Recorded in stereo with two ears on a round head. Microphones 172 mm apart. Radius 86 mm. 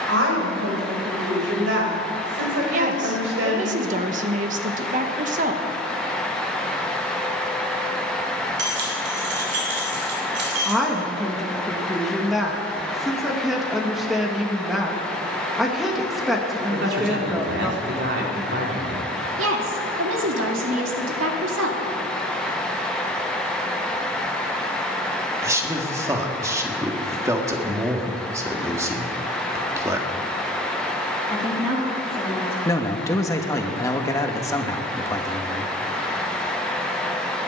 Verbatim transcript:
I have come to the conclusion that since I can't yes, understand... Yes, Missus Darcy may have slipped it back herself. I have come to the conclusion that since I can't understand even that, I can't expect to understand nothing. Yes, but Missus Darcy may have slipped it back herself. I should have thought she would have felt it more, said Lucy. Claire. I don't know, said Walter. No, no, do as I tell you, and I will get out of it somehow, replied the young man.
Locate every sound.
0.1 s a woman speaking: 70° right (ahead or behind), 5 m
2.7 s a woman speaking: 45° right (ahead or behind), 1.3 m
8.6 s keys jangling: 65° right (ahead or behind), 3.5 m
10.7 s a woman speaking: centre (ahead or behind), 1.7 m
16.7 s a man speaking: 65° right (ahead or behind), 3.5 m
19.4 s a woman speaking: 75° right (ahead or behind), 2.5 m
25.4 s a man speaking: 15° right (ahead or behind), 1.7 m
31.3 s a woman speaking: 15° right (ahead or behind), 2 m
32.6 s a man speaking: 15° left (ahead or behind), 1.2 m